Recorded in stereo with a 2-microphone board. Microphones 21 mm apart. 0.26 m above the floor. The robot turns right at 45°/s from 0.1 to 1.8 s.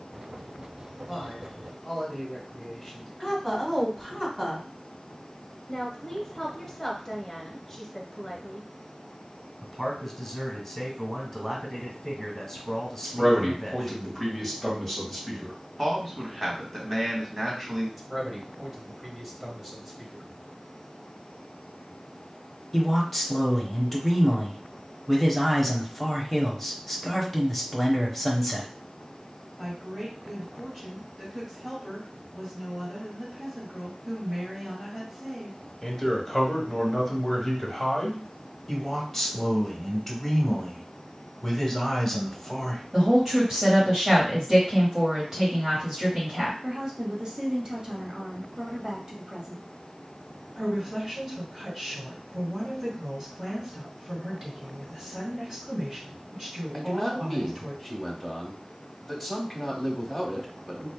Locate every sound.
1.1 s a man speaking: 5° right (ahead or behind), 1.2 m; by 3.1 s 10° left (ahead or behind), 1.2 m
3.2 s a woman speaking: centre (ahead or behind), 1.7 m
5.7 s a woman speaking: 25° left (ahead or behind), 0.9 m
9.6 s a man speaking: 15° left (ahead or behind), 1.8 m
13.0 s a man speaking: 5° left (ahead or behind), 1.8 m
15.8 s a man speaking: 5° right (ahead or behind), 1.5 m
18.0 s a man speaking: 5° right (ahead or behind), 1.1 m
22.7 s a man speaking: 5° left (ahead or behind), 0.9 m
29.6 s a woman speaking: 10° right (ahead or behind), 1.8 m
35.8 s a man speaking: 15° left (ahead or behind), 1.1 m
38.7 s a man speaking: 10° left (ahead or behind), 1.1 m
42.9 s a woman speaking: 20° right (ahead or behind), 1.3 m
46.6 s a woman speaking: 30° right (ahead or behind), 1.2 m
50.5 s a woman speaking: 25° right (ahead or behind), 2.5 m
56.7 s a man speaking: 5° left (ahead or behind), 1.1 m